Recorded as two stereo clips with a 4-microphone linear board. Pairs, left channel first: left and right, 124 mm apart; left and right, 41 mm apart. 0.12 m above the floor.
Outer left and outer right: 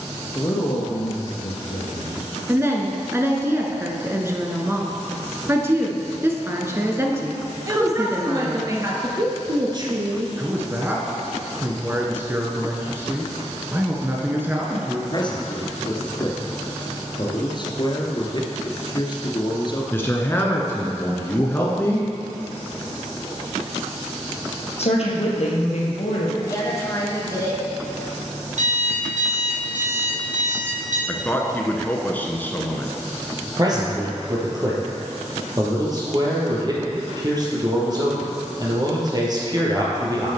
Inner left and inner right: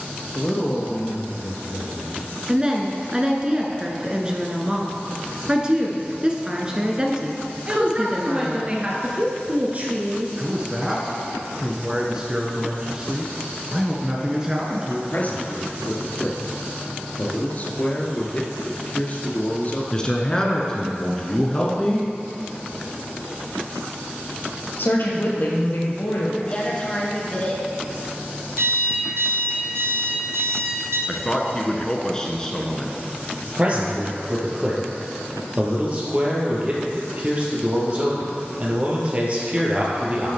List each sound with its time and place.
0.3 s a woman speaking: 30° left (ahead or behind), 1.5 m; by 2.3 s 55° left (ahead or behind), 2.5 m
2.5 s a woman speaking: 20° right (ahead or behind), 1.2 m
7.7 s a woman speaking: 25° right (ahead or behind), 1.9 m
9.0 s a woman speaking: 35° right (ahead or behind), 1.3 m
10.4 s a man speaking: 15° right (ahead or behind), 1.3 m
15.1 s a man speaking: 40° left (ahead or behind), 1.6 m
19.9 s a man speaking: 20° left (ahead or behind), 1.1 m
24.8 s a woman speaking: 60° left (ahead or behind), 3 m
26.4 s a woman speaking: 25° left (ahead or behind), 1.8 m
28.6 s an alarm clock: 75° right (ahead or behind), 1.8 m
31.1 s a man speaking: 15° left (ahead or behind), 1.1 m
33.6 s a man speaking: 30° right (ahead or behind), 2.5 m